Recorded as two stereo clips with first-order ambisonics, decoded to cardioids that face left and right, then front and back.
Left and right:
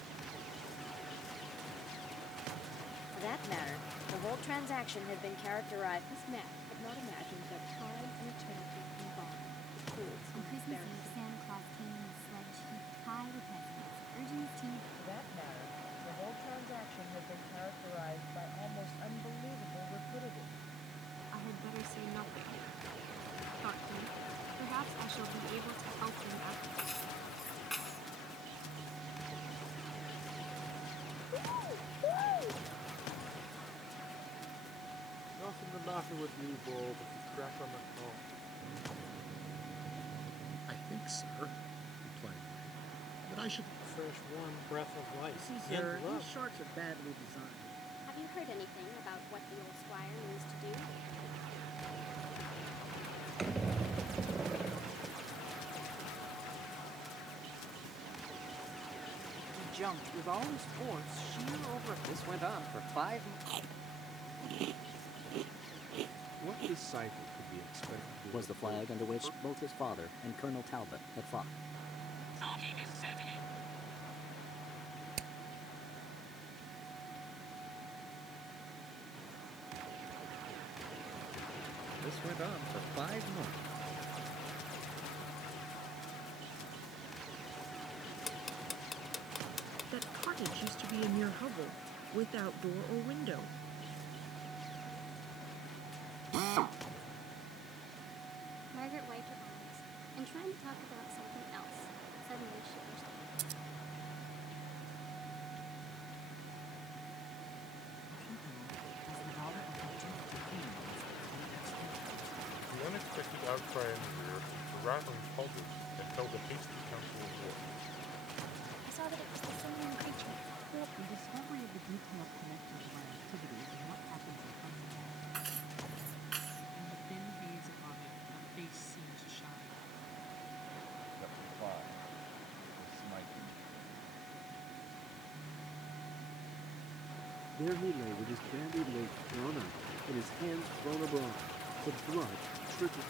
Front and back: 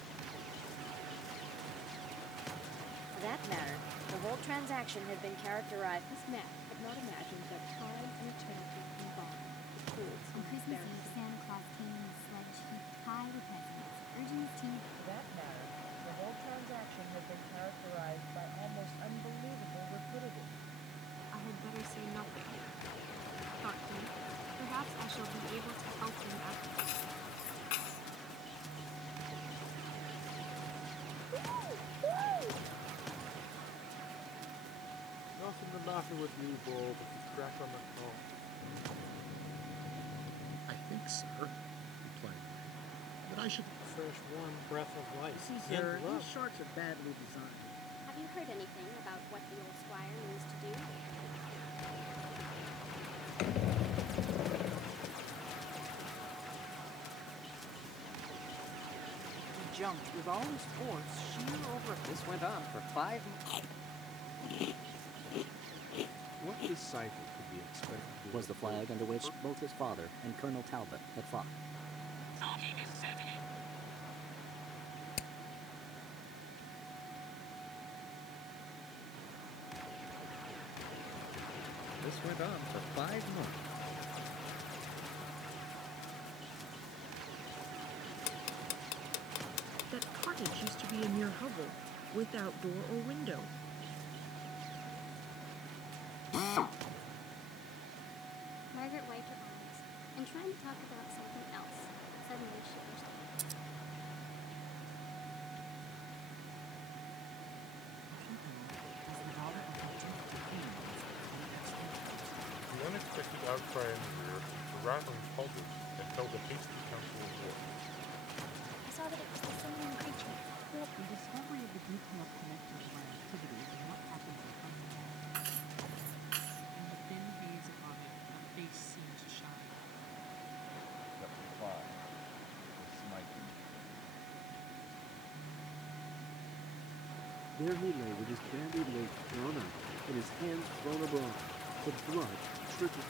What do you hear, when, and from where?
3.1 s a woman speaking: 135° left
6.1 s a woman speaking: 20° left
10.3 s a woman speaking: 20° right
15.0 s a woman speaking: 160° left
21.3 s a woman speaking: 120° right
26.8 s keys jangling: straight ahead
31.3 s a bird: 125° left
35.4 s a man speaking: 5° right
38.6 s a microwave: 35° right
40.7 s a man speaking: 170° right
43.8 s a man speaking: 40° left
45.3 s a man speaking: 25° right
48.1 s a woman speaking: 70° left
53.4 s a squeak: 20° right
59.6 s a woman speaking: 130° right
62.1 s a man speaking: 50° right
63.5 s chewing: 45° right
66.4 s a man speaking: 80° right
68.3 s a man speaking: 145° left
72.4 s whispering: 160° right
75.2 s hammering: 40° right
82.0 s a man speaking: 20° right
88.3 s ticking: 15° left
89.9 s a woman speaking: 120° right
96.3 s a drill: 60° right
98.7 s a woman speaking: 35° right
103.4 s scissors: 120° right
108.1 s a man speaking: 160° left
112.6 s a man speaking: 50° left
118.9 s a woman speaking: 75° right
121.0 s a man speaking: 135° right
125.3 s keys jangling: 155° right
126.7 s a woman speaking: straight behind
131.2 s a man speaking: 70° right
137.6 s a man speaking: 140° right